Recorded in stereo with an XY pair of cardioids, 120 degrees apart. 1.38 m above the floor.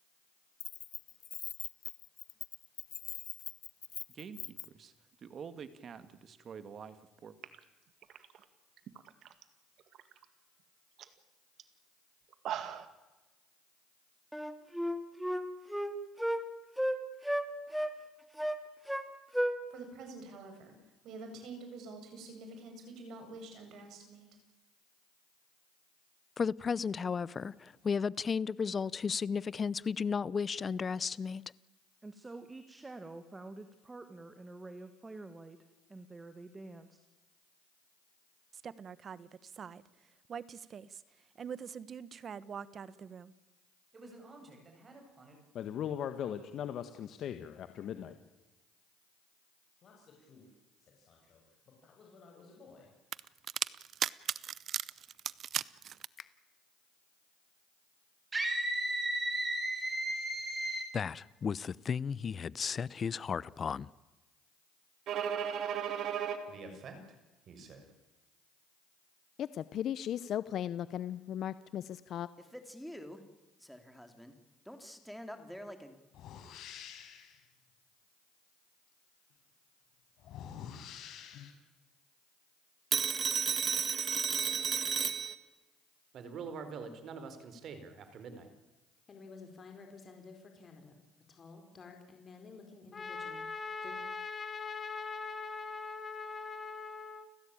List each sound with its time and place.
0.6 s keys jangling: 50° left, 0.6 m
4.1 s a man speaking: 45° right, 2 m
7.4 s a gasp: 65° right, 2 m
14.3 s a flute: 5° right, 2 m
19.7 s a woman speaking: 65° right, 8 m
26.4 s a woman speaking: 30° left, 0.7 m
32.0 s a woman speaking: 20° right, 1.9 m
38.5 s a woman speaking: 45° right, 1.2 m
43.9 s a man speaking: 30° right, 9 m
45.5 s a man speaking: 55° left, 1.6 m
49.8 s a man speaking: 45° left, 6.5 m
53.1 s a crack: 50° right, 0.6 m
56.2 s a finger snap: 35° left, 1.3 m
58.3 s a scream: 20° right, 8.5 m
60.9 s a man speaking: 35° left, 0.6 m
65.1 s a violin: 60° right, 2.5 m
66.5 s a man speaking: 50° right, 6.5 m
69.4 s a woman speaking: 55° left, 0.7 m
72.4 s a man speaking: straight ahead, 3.5 m
76.1 s a whoosh: 65° left, 4.5 m
82.9 s a phone ringing: 40° right, 1.2 m
86.1 s a man speaking: 55° right, 4.5 m
89.1 s a woman speaking: 30° left, 4.5 m
92.9 s a trumpet: 25° left, 2.5 m